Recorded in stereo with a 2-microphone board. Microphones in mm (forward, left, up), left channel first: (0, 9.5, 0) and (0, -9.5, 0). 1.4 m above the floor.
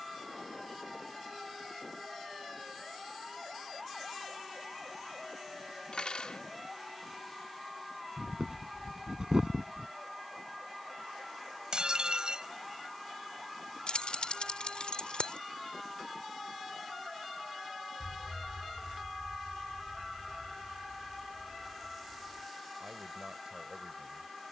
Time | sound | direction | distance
5.9 | cutlery clinking | 75° left (ahead or behind) | ?
8.2 | breathing | 45° right (ahead or behind) | ?
11.7 | dishes clattering | 50° right (ahead or behind) | ?
13.9 | keys jangling | 70° left (ahead or behind) | ?
18.0 | an explosion | 80° right | ?
22.8 | a man speaking | 80° right | ?